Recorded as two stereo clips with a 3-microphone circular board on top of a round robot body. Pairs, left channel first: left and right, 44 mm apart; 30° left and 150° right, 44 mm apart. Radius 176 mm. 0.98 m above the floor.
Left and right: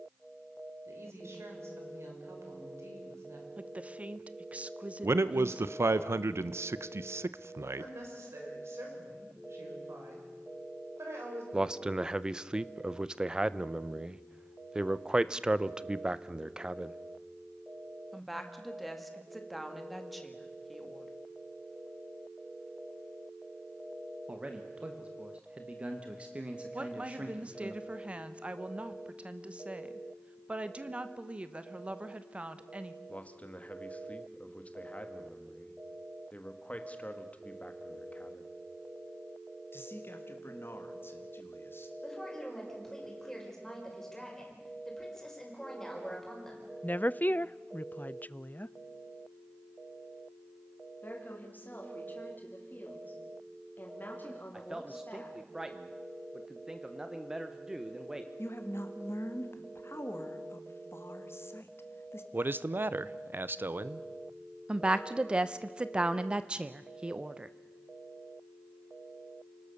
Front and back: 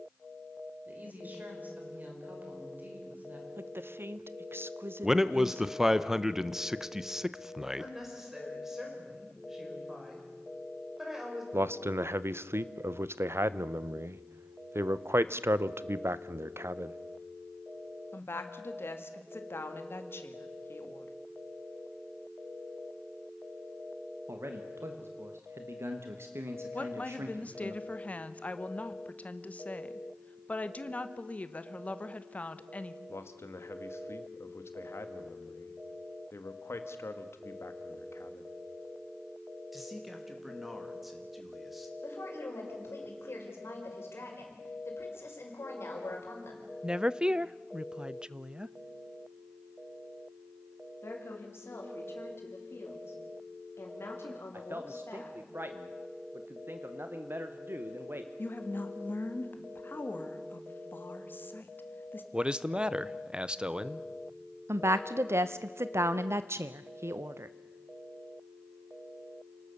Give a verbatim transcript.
Like the faint, exquisite. When it was the five hundred sixty-sixth night, lost in a heavy sleep of which they had no memory, they were quite startled to be back in their cabin. What might have been the state of her hands I will not pretend to say, but I do not believe that her lover had found any. Lost in the heavy sleep of which they had no memory, they were quite startled to be back in their cabin. To seek after Bernard, said Julius. Before Udo had completely cleared his mind of his dragon, the princess and Coronel were upon them. Never fear, replied Julia. Ferko himself returned to the fields, and mounting on the I felt distinctly frightened, but could think of nothing better to do than wait. You have not learned the power of far sight. This... What is the matter? Asked Owen. Come back to the desk and sit down in that chair, he ordered.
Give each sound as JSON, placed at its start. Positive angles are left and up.
{"t": 0.8, "sound": "a woman speaking", "azimuth_deg": -100, "distance_m": 5.0}
{"t": 3.6, "sound": "a woman speaking", "azimuth_deg": -145, "distance_m": 1.1}
{"t": 5.0, "sound": "a man speaking", "azimuth_deg": -70, "distance_m": 0.7}
{"t": 7.8, "sound": "a woman speaking", "azimuth_deg": -70, "distance_m": 6.0}
{"t": 11.5, "sound": "a man speaking", "azimuth_deg": -160, "distance_m": 0.7}
{"t": 18.1, "sound": "a woman speaking", "azimuth_deg": 5, "distance_m": 1.8}
{"t": 24.3, "sound": "a man speaking", "azimuth_deg": -150, "distance_m": 1.4}
{"t": 26.7, "sound": "a woman speaking", "azimuth_deg": -25, "distance_m": 1.2}
{"t": 33.1, "sound": "a man speaking", "azimuth_deg": 35, "distance_m": 1.9}
{"t": 39.7, "sound": "a man speaking", "azimuth_deg": 125, "distance_m": 2.0}
{"t": 42.0, "sound": "a woman speaking", "azimuth_deg": 15, "distance_m": 5.5}
{"t": 46.8, "sound": "a woman speaking", "azimuth_deg": 140, "distance_m": 0.5}
{"t": 51.0, "sound": "a woman speaking", "azimuth_deg": 45, "distance_m": 3.5}
{"t": 54.5, "sound": "a man speaking", "azimuth_deg": -165, "distance_m": 1.1}
{"t": 58.4, "sound": "a woman speaking", "azimuth_deg": 70, "distance_m": 1.9}
{"t": 62.3, "sound": "a man speaking", "azimuth_deg": -90, "distance_m": 0.9}
{"t": 64.7, "sound": "a woman speaking", "azimuth_deg": -155, "distance_m": 0.6}